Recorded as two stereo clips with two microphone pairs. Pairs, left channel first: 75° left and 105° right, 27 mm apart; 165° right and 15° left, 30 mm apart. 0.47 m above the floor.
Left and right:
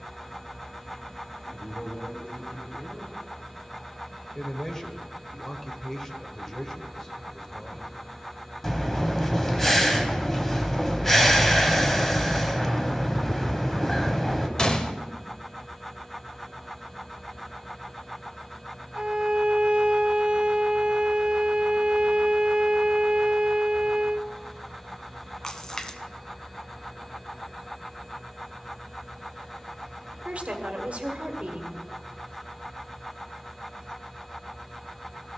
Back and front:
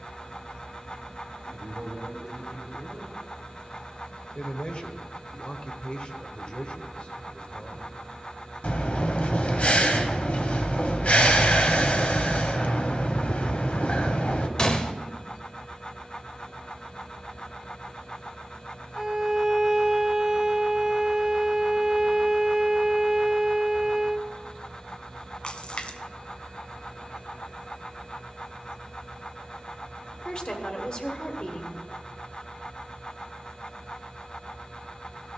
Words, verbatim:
Have you heard of anything new? In addition, the occupation of magicians is growing. First, I thought it was her heart beating.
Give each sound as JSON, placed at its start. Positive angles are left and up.
{"t": 1.5, "sound": "a man speaking", "azimuth_deg": 95, "distance_m": 4.5}
{"t": 4.3, "sound": "a man speaking", "azimuth_deg": 150, "distance_m": 1.4}
{"t": 8.6, "sound": "breathing", "azimuth_deg": 155, "distance_m": 1.2}
{"t": 14.6, "sound": "a gunshot", "azimuth_deg": 135, "distance_m": 1.0}
{"t": 18.9, "sound": "a violin", "azimuth_deg": -55, "distance_m": 0.5}
{"t": 25.4, "sound": "a splash", "azimuth_deg": 140, "distance_m": 0.8}
{"t": 30.2, "sound": "a woman speaking", "azimuth_deg": -120, "distance_m": 1.6}